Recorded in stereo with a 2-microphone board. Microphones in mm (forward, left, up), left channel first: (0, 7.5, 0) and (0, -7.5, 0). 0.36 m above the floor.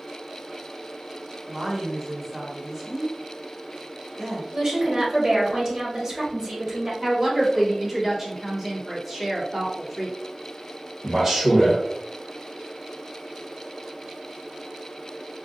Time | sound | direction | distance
1.5 | a woman speaking | 15° right (ahead or behind) | 1.2 m
4.5 | a woman speaking | 40° right (ahead or behind) | 1.2 m
7.0 | a woman speaking | 25° right (ahead or behind) | 1.1 m
11.0 | a man speaking | 30° right (ahead or behind) | 1.1 m